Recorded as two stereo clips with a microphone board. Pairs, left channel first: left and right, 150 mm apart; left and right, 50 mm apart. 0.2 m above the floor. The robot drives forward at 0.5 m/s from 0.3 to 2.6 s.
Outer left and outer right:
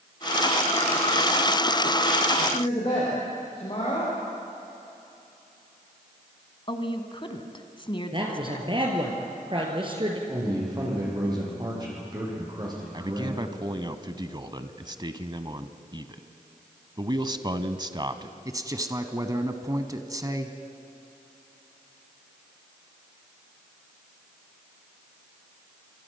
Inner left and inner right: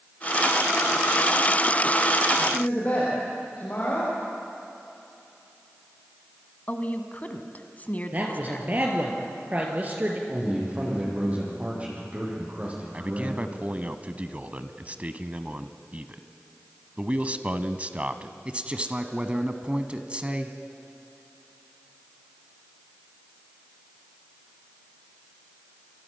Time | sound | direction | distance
2.4 | a woman speaking | 35° left (ahead or behind) | 7 m
6.7 | a woman speaking | 35° left (ahead or behind) | 1.6 m
8.1 | a man speaking | 35° right (ahead or behind) | 3.5 m
10.3 | a man speaking | 30° right (ahead or behind) | 8 m
12.9 | a man speaking | 30° right (ahead or behind) | 1.1 m
18.4 | a man speaking | 25° right (ahead or behind) | 1.3 m